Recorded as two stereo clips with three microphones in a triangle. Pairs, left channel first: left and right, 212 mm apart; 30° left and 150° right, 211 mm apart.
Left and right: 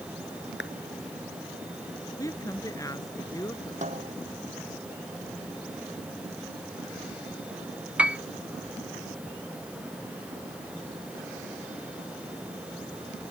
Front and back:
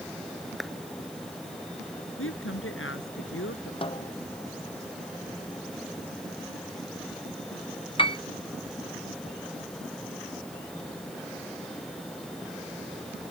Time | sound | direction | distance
0.6 | a clap | 120° left | ?
2.2 | a woman speaking | 15° left | ?
3.8 | a snare drum | 35° right | ?
8.0 | a piano | 10° right | ?